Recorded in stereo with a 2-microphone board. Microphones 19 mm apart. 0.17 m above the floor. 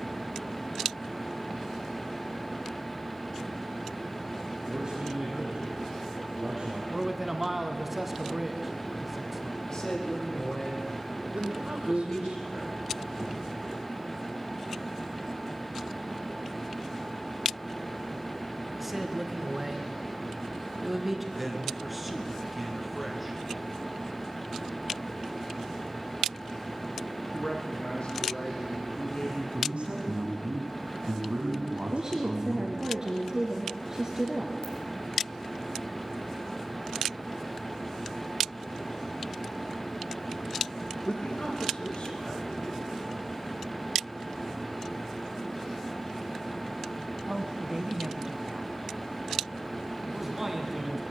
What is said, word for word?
We're within a mile of the Seska Bridge. He said looking away. He said looking away. It would be too then we'll pursue the camera fresh. Recognize the right. Well, she didn't say her apologies either. She stood up. With the officers. Oh, baby never did that. It was my idea.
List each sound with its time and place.
4.7 s a man speaking: 35° right (ahead or behind), 7 m; by 6.8 s 30° right (ahead or behind), 5.5 m
6.9 s a man speaking: 10° right (ahead or behind), 1.3 m
9.6 s a man speaking: 45° left (ahead or behind), 5.5 m
11.3 s a man speaking: 75° right (ahead or behind), 5 m
13.2 s knocking: 25° right (ahead or behind), 3.5 m
18.7 s a man speaking: 5° right (ahead or behind), 2.5 m
21.4 s a man speaking: centre (ahead or behind), 3 m
27.3 s a man speaking: 75° left (ahead or behind), 6 m
29.5 s a man speaking: 80° right, 6.5 m
31.9 s a woman speaking: 30° right (ahead or behind), 2.5 m
34.6 s a ringtone: 35° left (ahead or behind), 4.5 m
41.0 s a man speaking: 75° left (ahead or behind), 4.5 m
47.3 s a woman speaking: 40° right (ahead or behind), 1.4 m
50.1 s a man speaking: 10° right (ahead or behind), 1.7 m